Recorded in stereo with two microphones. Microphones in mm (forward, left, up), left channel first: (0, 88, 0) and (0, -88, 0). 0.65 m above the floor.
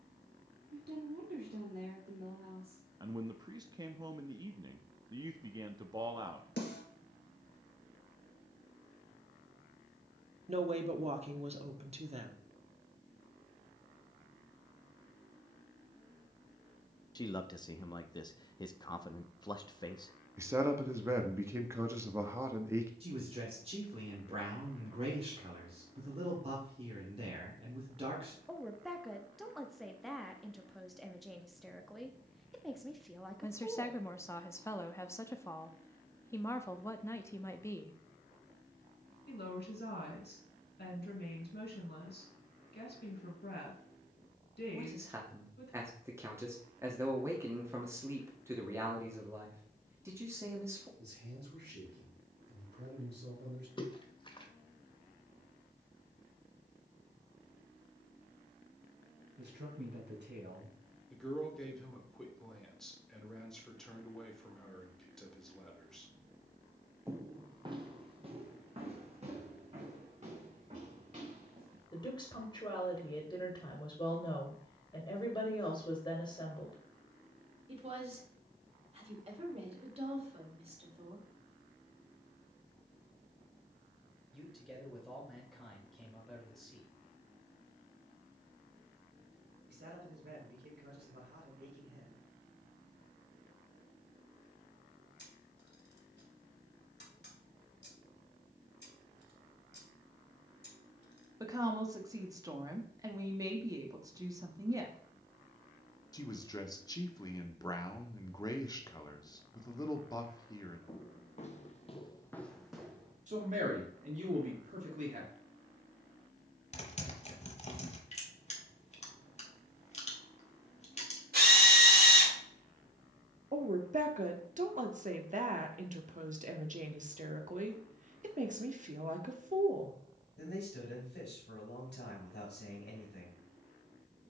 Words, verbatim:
I've done wonders down there at the mill house. And when the priest came home in the evening, the youth began to bawl out. No way but walking was open to them. She loved to see him like this, his confident, flushed face. He sat up in his bed and became conscious of a hot and aching... She was dressed chiefly in brown and grayish colors, with a little buff here and there, and with dark... Oh, Rebecca, don't let's say that, interposed Emma Jane hysterically. It makes me feel like a When Sir Sagramore saw his fellow have such a fall, he marveled what knight he might be. He lowered his eyes, and remained motionless, gasping for breath. Dazed... What has happened? Asked the Countess, as though awakening from a sleep to the realities of life. Did you say this? His hands were shaking, and he prided himself on their speed. It struck me that the tale... The girl gave him a quick glance, and Ransford turned away from her and picked up his letters. The Duke's punctuality at dinner time was well known, and everybody else was then assembled. It was... Have you ever read Udolpho, Mister Thorpe? You, together with all mankind, came up out of the sea. He sat up in his bed and became conscious of a hot and aching head. The calm will succeed storm, and we may be able to do something yet. She was dressed chiefly in brown and grayish colors, with a little buff here and there. So marry, and you will be perfectly happy. Oh, Rebecca, don't let's say that, interposed Emma Jane hysterically. It makes me feel like a fool. Then they stood and fished for a long time without saying anything.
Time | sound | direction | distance
0.7 | a woman speaking | 65° right (ahead or behind) | 1.5 m
3.0 | a man speaking | 25° right (ahead or behind) | 0.5 m
6.6 | a snare drum | 80° left | 2.5 m
10.5 | a woman speaking | 35° right (ahead or behind) | 1.0 m
17.1 | a man speaking | 25° left (ahead or behind) | 0.5 m
20.4 | a man speaking | 15° right (ahead or behind) | 0.8 m
23.0 | a man speaking | 35° right (ahead or behind) | 2 m
28.5 | a woman speaking | centre (ahead or behind) | 0.7 m
33.4 | a woman speaking | 15° left (ahead or behind) | 0.6 m
39.3 | a woman speaking | 75° left (ahead or behind) | 3 m
44.7 | a man speaking | 15° right (ahead or behind) | 1.4 m
51.0 | a man speaking | 75° right (ahead or behind) | 4 m
53.8 | a splash | 30° left (ahead or behind) | 1.2 m
59.4 | a man speaking | 80° right | 3.5 m
61.1 | a man speaking | 5° left (ahead or behind) | 2 m
67.1 | footsteps | 15° right (ahead or behind) | 0.8 m
71.9 | a woman speaking | 25° left (ahead or behind) | 1.7 m
77.7 | a woman speaking | 35° right (ahead or behind) | 2.5 m
84.3 | a man speaking | centre (ahead or behind) | 3 m
89.7 | a man speaking | 75° right (ahead or behind) | 4 m
95.2 | a camera shutter | 75° left (ahead or behind) | 2 m
101.4 | a woman speaking | 20° right (ahead or behind) | 1.2 m
106.1 | a man speaking | 20° left (ahead or behind) | 1.1 m
110.9 | footsteps | 35° left (ahead or behind) | 1.7 m
113.3 | a man speaking | 45° right (ahead or behind) | 1.6 m
116.7 | typing on a keyboard | 40° left (ahead or behind) | 1.1 m
118.1 | crushing | 40° left (ahead or behind) | 1.8 m
121.3 | a drill | 60° right (ahead or behind) | 2 m
123.5 | a woman speaking | 45° right (ahead or behind) | 1.0 m
130.4 | a man speaking | 80° left | 3 m